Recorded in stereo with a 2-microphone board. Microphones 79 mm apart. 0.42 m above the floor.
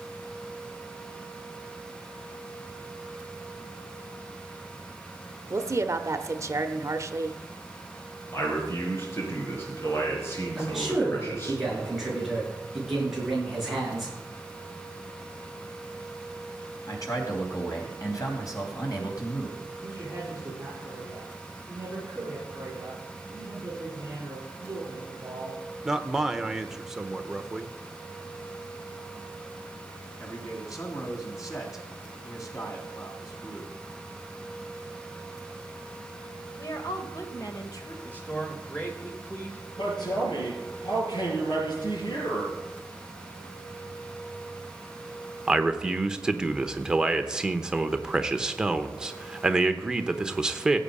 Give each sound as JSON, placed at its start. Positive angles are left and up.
{"t": 5.5, "sound": "a woman speaking", "side_deg": -40, "distance_m": 1.0}
{"t": 8.3, "sound": "a man speaking", "side_deg": 30, "distance_m": 5.0}
{"t": 10.6, "sound": "a man speaking", "side_deg": -5, "distance_m": 7.0}
{"t": 16.9, "sound": "a man speaking", "side_deg": 50, "distance_m": 3.0}
{"t": 19.8, "sound": "a man speaking", "side_deg": -25, "distance_m": 7.0}
{"t": 25.9, "sound": "a man speaking", "side_deg": -5, "distance_m": 0.8}
{"t": 30.2, "sound": "a man speaking", "side_deg": 45, "distance_m": 3.0}
{"t": 36.6, "sound": "a woman speaking", "side_deg": 50, "distance_m": 1.6}
{"t": 38.0, "sound": "a man speaking", "side_deg": 25, "distance_m": 1.4}
{"t": 39.8, "sound": "a man speaking", "side_deg": 70, "distance_m": 7.0}
{"t": 45.5, "sound": "a man speaking", "side_deg": -10, "distance_m": 0.8}